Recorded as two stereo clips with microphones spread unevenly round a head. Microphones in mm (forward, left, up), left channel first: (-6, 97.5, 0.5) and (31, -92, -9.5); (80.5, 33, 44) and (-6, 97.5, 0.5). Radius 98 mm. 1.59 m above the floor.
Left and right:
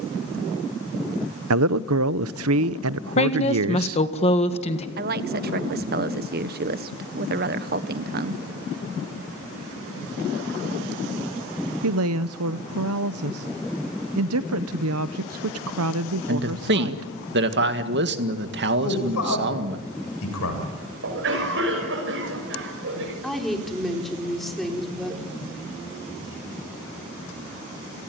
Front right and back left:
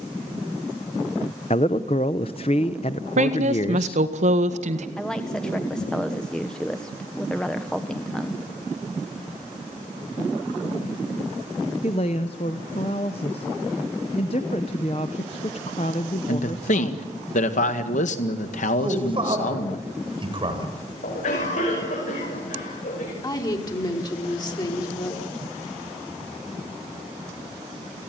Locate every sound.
1.5 s a man speaking: 80° right, 0.7 m
3.2 s a woman speaking: 165° left, 1.7 m
5.0 s a woman speaking: 125° right, 1.2 m
11.8 s a woman speaking: 80° right, 0.7 m
16.3 s a man speaking: 45° right, 1.9 m
18.8 s a man speaking: 100° left, 8.5 m
21.0 s a cough: 50° right, 6 m
23.2 s a woman speaking: 15° left, 4 m